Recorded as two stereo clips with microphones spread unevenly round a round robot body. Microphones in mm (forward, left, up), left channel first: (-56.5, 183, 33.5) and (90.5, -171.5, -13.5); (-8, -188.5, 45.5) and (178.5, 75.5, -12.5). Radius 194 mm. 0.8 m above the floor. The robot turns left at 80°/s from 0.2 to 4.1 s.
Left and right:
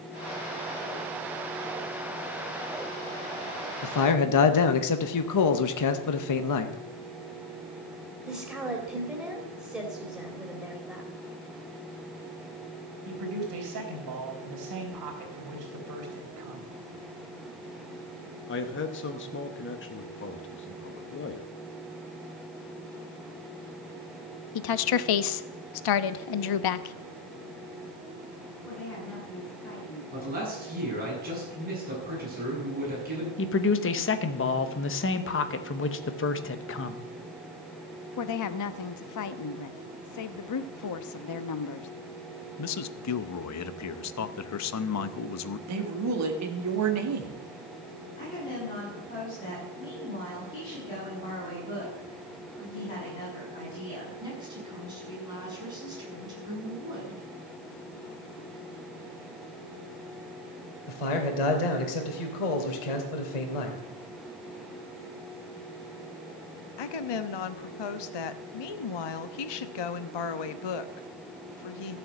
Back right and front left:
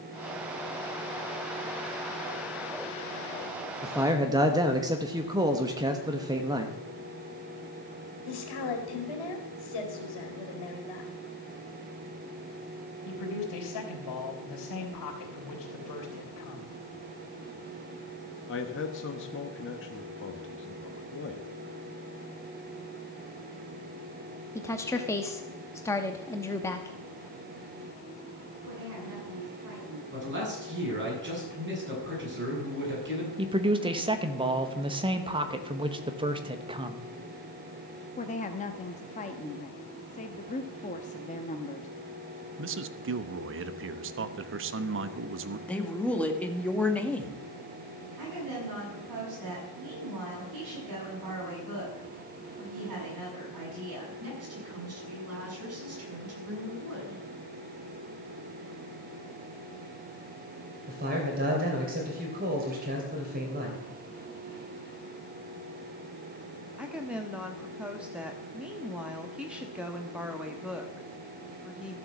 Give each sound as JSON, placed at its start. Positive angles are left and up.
{"t": 3.8, "sound": "a man speaking", "azimuth_deg": 135, "distance_m": 0.9}
{"t": 8.2, "sound": "a woman speaking", "azimuth_deg": -150, "distance_m": 2.5}
{"t": 13.1, "sound": "a man speaking", "azimuth_deg": -110, "distance_m": 4.0}
{"t": 18.5, "sound": "a man speaking", "azimuth_deg": 175, "distance_m": 0.7}
{"t": 24.6, "sound": "a woman speaking", "azimuth_deg": 150, "distance_m": 0.8}
{"t": 28.6, "sound": "a woman speaking", "azimuth_deg": 25, "distance_m": 7.5}
{"t": 30.1, "sound": "a man speaking", "azimuth_deg": 0, "distance_m": 7.5}
{"t": 33.4, "sound": "a man speaking", "azimuth_deg": 80, "distance_m": 0.9}
{"t": 38.2, "sound": "a woman speaking", "azimuth_deg": 160, "distance_m": 0.8}
{"t": 42.6, "sound": "a man speaking", "azimuth_deg": 70, "distance_m": 0.7}
{"t": 45.7, "sound": "a man speaking", "azimuth_deg": -35, "distance_m": 1.9}
{"t": 48.2, "sound": "a woman speaking", "azimuth_deg": 35, "distance_m": 7.5}
{"t": 54.2, "sound": "a woman speaking", "azimuth_deg": 10, "distance_m": 7.5}
{"t": 60.9, "sound": "a man speaking", "azimuth_deg": 120, "distance_m": 3.0}
{"t": 66.8, "sound": "a woman speaking", "azimuth_deg": 135, "distance_m": 1.0}